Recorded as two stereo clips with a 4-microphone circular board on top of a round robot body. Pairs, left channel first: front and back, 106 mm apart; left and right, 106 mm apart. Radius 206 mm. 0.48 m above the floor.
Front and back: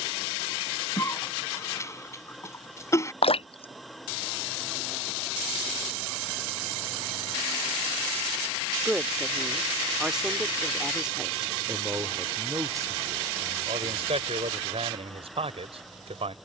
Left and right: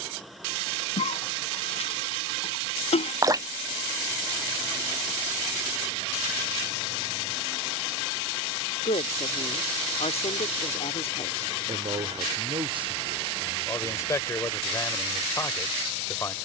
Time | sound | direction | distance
1.0 | a cough | 65° left | ?
3.2 | dripping | 30° right | ?
8.8 | a woman speaking | 95° left | ?
11.7 | a man speaking | 120° right | ?
13.7 | a man speaking | 155° left | ?